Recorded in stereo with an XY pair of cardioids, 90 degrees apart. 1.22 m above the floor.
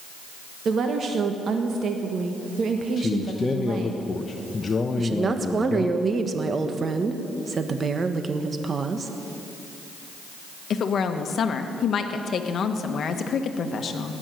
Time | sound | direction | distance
0.7 | a woman speaking | 60° right | 1.4 m
3.0 | a man speaking | 35° left | 0.9 m
5.0 | a woman speaking | 45° right | 1.3 m
10.7 | a woman speaking | 60° left | 1.3 m